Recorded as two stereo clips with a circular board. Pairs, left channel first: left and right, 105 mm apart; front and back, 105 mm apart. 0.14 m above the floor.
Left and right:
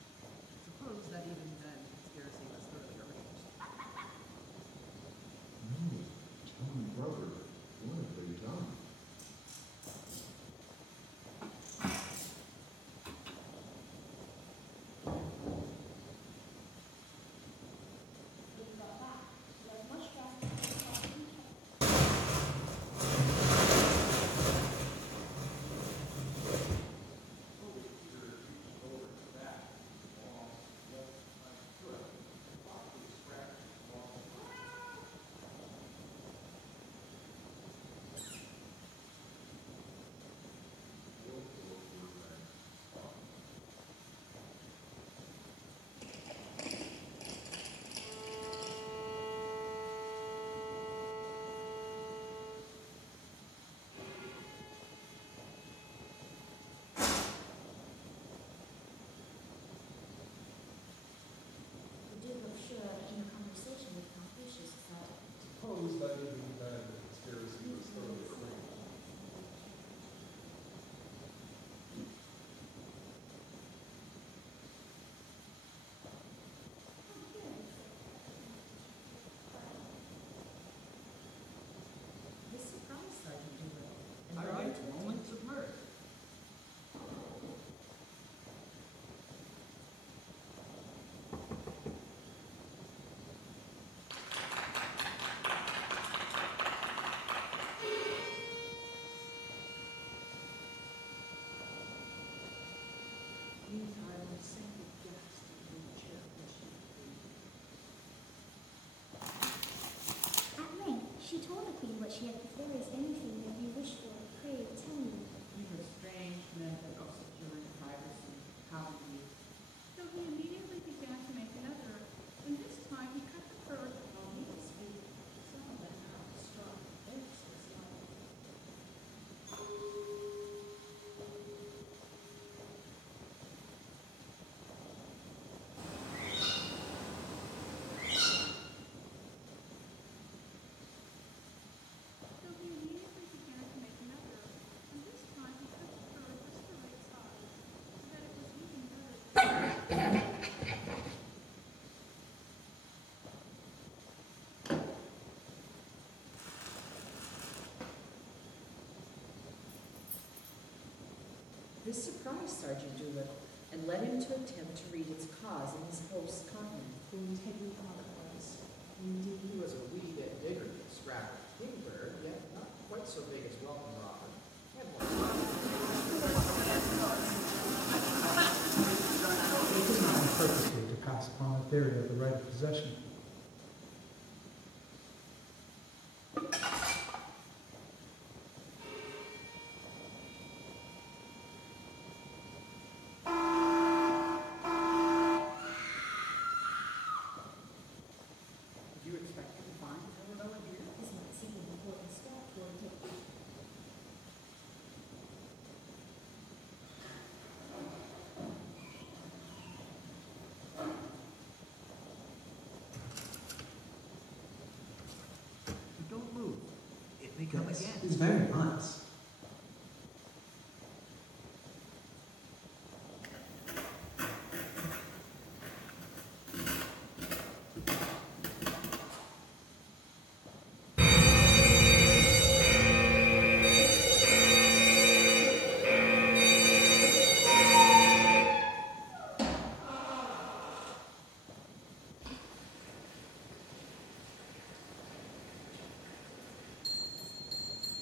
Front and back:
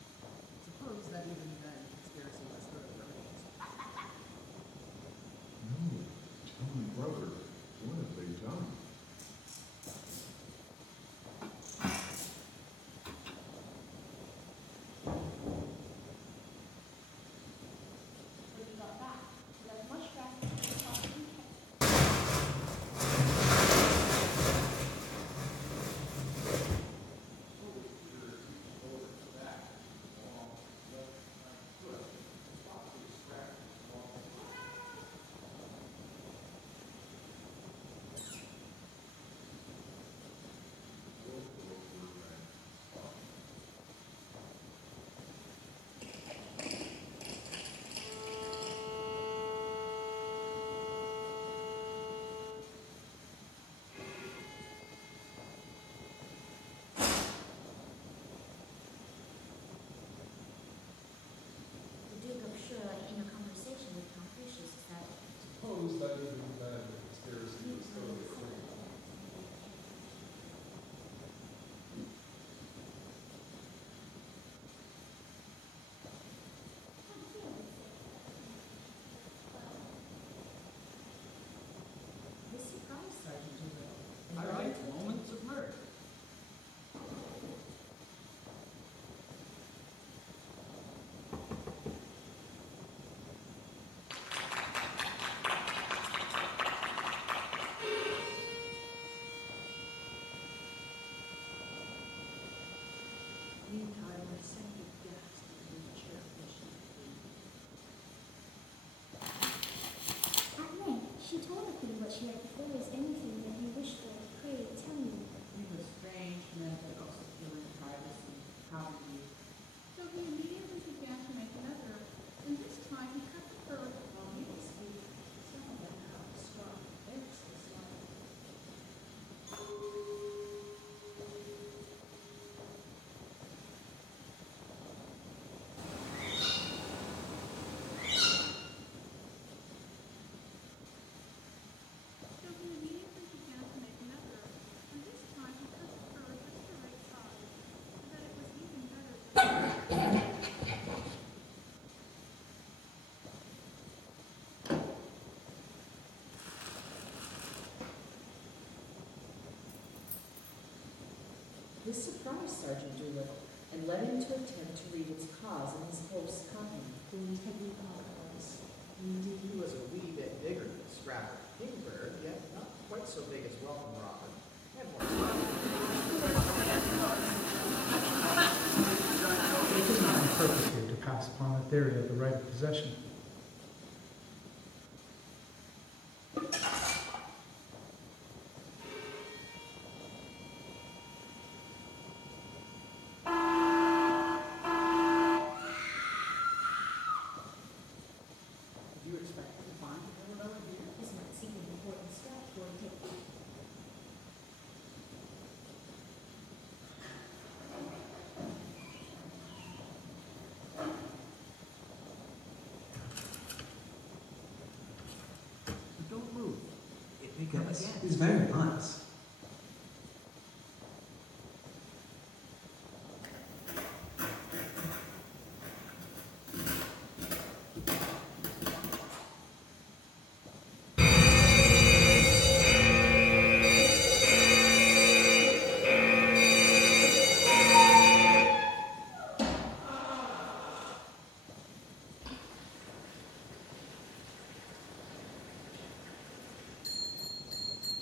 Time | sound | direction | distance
0.6 | a man speaking | 15° right | 1.1 m
3.6 | laughter | 105° right | 1.5 m
5.6 | a man speaking | 110° right | 3.5 m
9.2 | cutlery clinking | 170° left | 4 m
11.4 | a cupboard door | 130° right | 0.7 m
15.0 | knocking | 175° left | 3.5 m
18.5 | a woman speaking | 100° left | 2.5 m
20.4 | a drawer | 155° right | 0.8 m
21.8 | tearing paper | 90° right | 1.9 m
27.5 | a man speaking | 175° left | 4.5 m
34.3 | a cat meowing | 175° right | 5.5 m
38.2 | a bird | 155° right | 1.5 m
41.2 | a man speaking | 125° right | 5.5 m
46.0 | crushing | 145° left | 1.7 m
48.0 | a violin | 130° right | 3.5 m
53.9 | a violin | 100° right | 3 m
57.0 | a whoosh | 150° left | 1.6 m
62.1 | a woman speaking | 110° left | 2 m
65.4 | a man speaking | 155° left | 4.5 m
67.6 | a woman speaking | 75° right | 5 m
71.9 | a whoosh | 145° right | 0.9 m
77.1 | a woman speaking | 170° right | 3.5 m
82.5 | a woman speaking | 55° right | 1.2 m
84.4 | a man speaking | 30° right | 1.4 m
86.9 | knocking | 125° right | 4 m
91.3 | knocking | 90° left | 0.8 m
94.1 | a clap | 100° right | 3.5 m
97.8 | a violin | 120° left | 1.9 m
103.7 | a woman speaking | 115° right | 2.0 m
109.2 | crumpling | 35° right | 0.7 m
110.6 | a woman speaking | 170° right | 1.5 m
112.4 | a woman speaking | 155° right | 3 m
115.5 | a woman speaking | 155° right | 1.6 m
120.0 | a woman speaking | 150° right | 1.9 m
124.1 | a woman speaking | 130° right | 4.5 m
129.5 | a clink | 125° right | 4.5 m
135.8 | a bird | 150° right | 4 m
142.4 | a woman speaking | 120° right | 1.3 m
149.3 | a dog barking | 170° right | 1.1 m
154.7 | a door slam | 170° left | 1.1 m
156.3 | crumpling | 130° left | 0.9 m
157.8 | a drawer | 170° left | 2.5 m
159.7 | keys jangling | 160° left | 1.3 m
161.8 | a woman speaking | 175° right | 3 m
167.1 | a woman speaking | 170° left | 4.5 m
169.5 | a man speaking | 125° left | 2.5 m
175.0 | frying | 120° right | 0.6 m
179.7 | a man speaking | 100° left | 1.6 m
186.4 | crumpling | 170° right | 1.6 m
188.8 | a violin | 130° right | 4.5 m
193.2 | a buzzer | 115° right | 1.1 m
195.5 | a scream | 135° left | 3.5 m
198.9 | a man speaking | 160° left | 3 m
201.0 | a woman speaking | 80° right | 4 m
203.0 | a snare drum | 160° left | 4 m
206.8 | a sliding door | 120° right | 5 m
212.9 | a drawer | 65° right | 0.8 m
216.0 | a man speaking | 175° right | 1.3 m
217.5 | a woman speaking | 135° left | 3.5 m
223.2 | a squeak | 170° left | 1.4 m
229.1 | a rattle | 125° right | 3 m
231.0 | a fire alarm | 105° right | 2.0 m
237.4 | a squeak | 160° right | 2.5 m
242.2 | boiling | 130° right | 5.5 m
246.8 | a bell | 100° right | 5 m